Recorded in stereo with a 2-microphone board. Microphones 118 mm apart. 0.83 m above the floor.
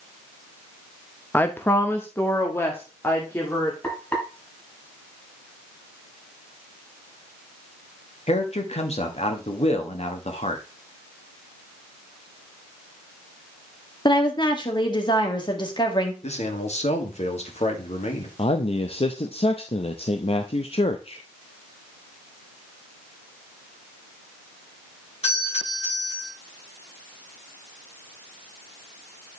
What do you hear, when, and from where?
1.3 s a woman speaking: 15° left (ahead or behind), 0.6 m; by 3.7 s 20° left (ahead or behind), 2.0 m
3.8 s frying: 25° left (ahead or behind), 4.5 m
8.3 s a man speaking: 60° left (ahead or behind), 1.4 m
14.1 s a woman speaking: 35° left (ahead or behind), 1.6 m
16.2 s a man speaking: 60° left (ahead or behind), 1.6 m
18.4 s a man speaking: 50° left (ahead or behind), 0.6 m
25.2 s a doorbell: 60° left (ahead or behind), 6.5 m